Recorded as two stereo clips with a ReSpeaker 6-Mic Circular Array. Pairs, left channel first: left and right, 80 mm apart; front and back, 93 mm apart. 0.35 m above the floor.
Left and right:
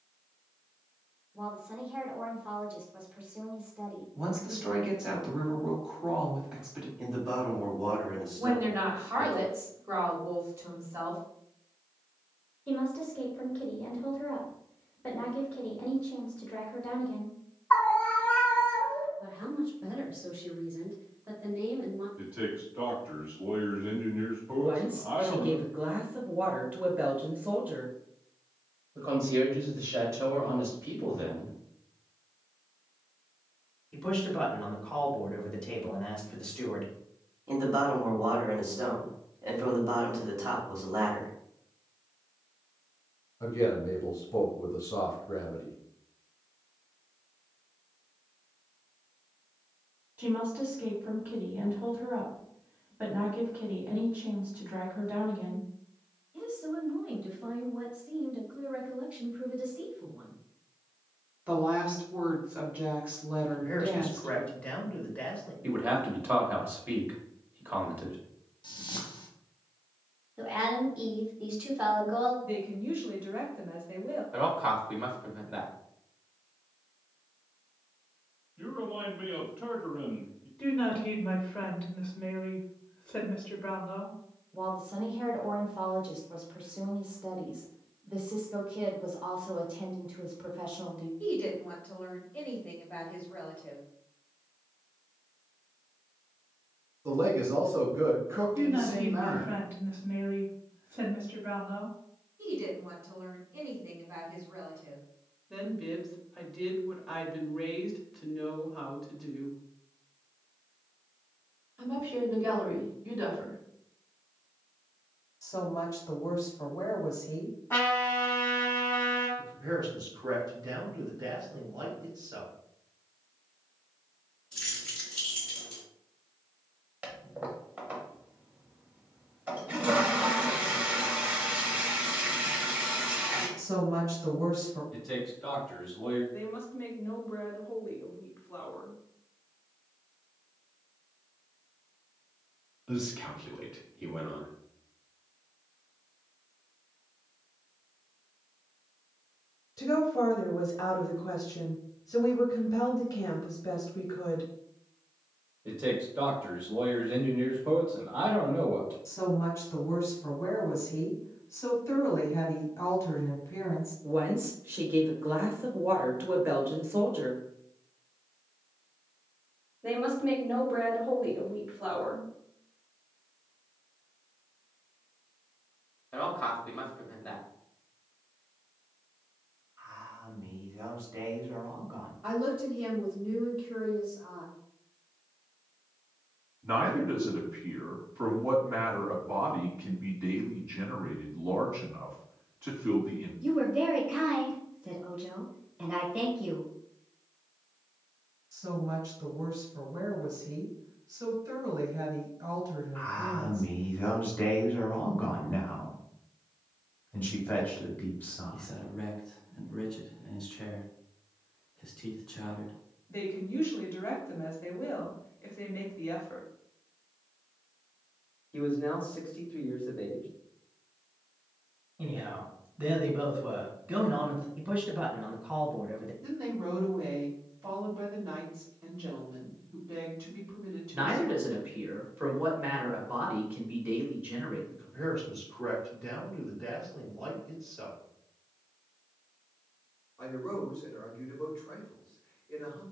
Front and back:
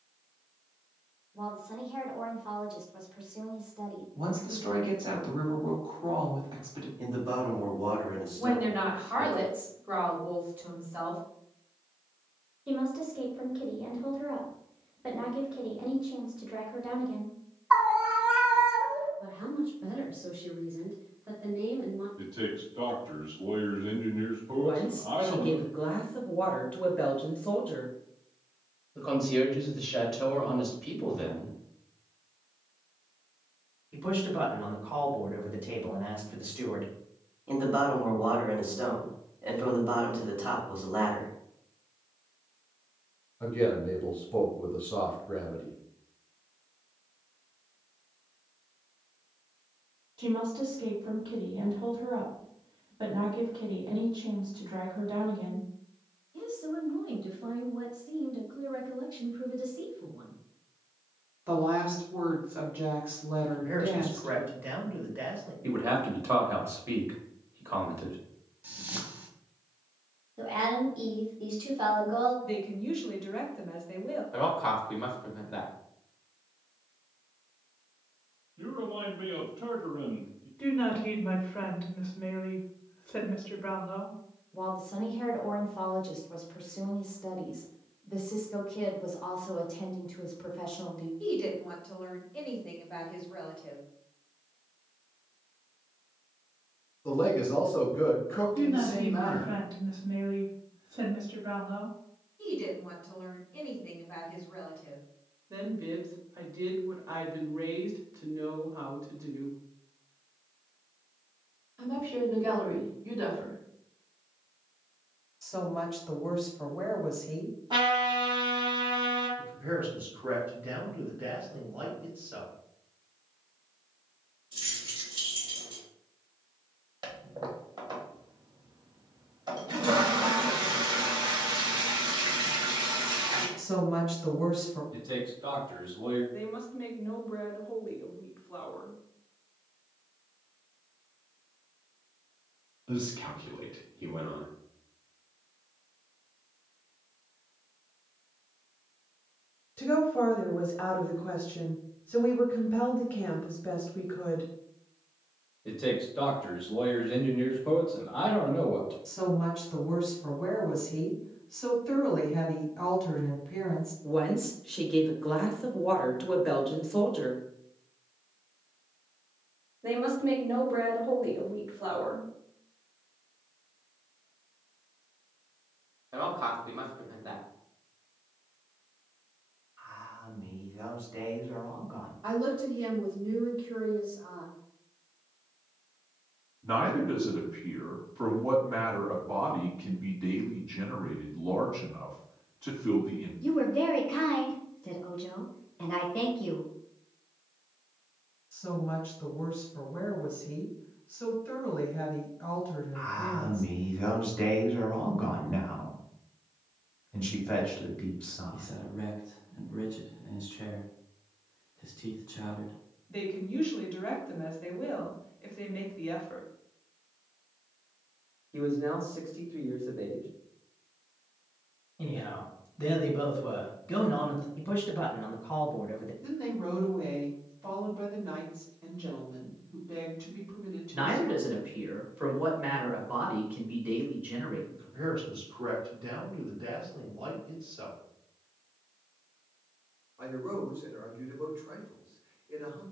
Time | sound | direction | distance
1.3 | a woman speaking | 115° right | 1.1 m
4.2 | a woman speaking | 170° right | 1.8 m
7.0 | a man speaking | 175° right | 1.7 m
8.4 | a woman speaking | 120° right | 1.6 m
12.7 | a woman speaking | 115° left | 1.3 m
17.7 | a scream | 120° left | 0.8 m
19.2 | a woman speaking | 130° right | 1.0 m
22.2 | a man speaking | 150° right | 1.8 m
24.6 | a woman speaking | 55° right | 1.1 m
28.9 | a woman speaking | 85° right | 1.6 m
33.9 | a man speaking | 150° left | 1.3 m
37.5 | a man speaking | 120° right | 1.4 m
43.4 | a man speaking | 70° left | 1.3 m
50.2 | a woman speaking | 155° right | 1.9 m
56.3 | a woman speaking | 155° right | 1.5 m
61.5 | a woman speaking | 135° right | 1.3 m
63.4 | a man speaking | 140° left | 1.0 m
65.6 | a man speaking | 140° right | 1.0 m
68.6 | a whoosh | 110° left | 0.6 m
70.4 | a woman speaking | 160° right | 1.9 m
72.4 | a woman speaking | 75° right | 1.1 m
74.3 | a man speaking | 75° right | 1.0 m
78.6 | a man speaking | 155° right | 1.5 m
80.6 | a woman speaking | 45° left | 0.8 m
84.5 | a woman speaking | 70° right | 0.8 m
91.2 | a woman speaking | 60° left | 1.0 m
97.0 | a man speaking | 60° right | 1.3 m
98.5 | a woman speaking | 145° right | 1.7 m
102.4 | a woman speaking | 60° right | 1.4 m
105.5 | a woman speaking | straight behind | 1.1 m
111.8 | a woman speaking | 135° right | 1.8 m
115.4 | a woman speaking | 90° left | 1.1 m
117.7 | a trumpet | 155° left | 1.6 m
119.4 | a man speaking | 115° right | 1.4 m
124.5 | keys jangling | 170° left | 1.8 m
127.0 | a toilet flushing | 155° right | 0.9 m
133.6 | a woman speaking | 95° right | 1.7 m
134.9 | a man speaking | 175° left | 2.0 m
136.3 | a woman speaking | 55° left | 1.1 m
142.9 | a man speaking | 170° right | 1.8 m
149.8 | a woman speaking | 65° left | 1.2 m
155.7 | a man speaking | 85° right | 1.0 m
159.1 | a woman speaking | 85° left | 1.5 m
164.0 | a woman speaking | 85° right | 0.9 m
169.8 | a woman speaking | 150° right | 1.7 m
176.1 | a man speaking | 155° left | 1.3 m
179.8 | a man speaking | 130° right | 1.4 m
182.2 | a woman speaking | 155° right | 2.0 m
186.6 | a man speaking | 135° right | 2 m
193.4 | a woman speaking | 60° right | 1.1 m
198.5 | a woman speaking | 65° right | 1.6 m
202.9 | a man speaking | 60° left | 1.2 m
208.5 | a man speaking | 15° left | 1.3 m
213.1 | a woman speaking | 65° left | 1.1 m
218.5 | a man speaking | 145° left | 1.0 m
222.0 | a man speaking | 55° right | 1.2 m
224.6 | a man speaking | 40° right | 1.0 m
226.2 | a woman speaking | 135° right | 1.4 m
230.9 | a man speaking | 130° right | 1.2 m
234.7 | a man speaking | 175° left | 1.7 m
240.2 | a man speaking | 155° left | 1.6 m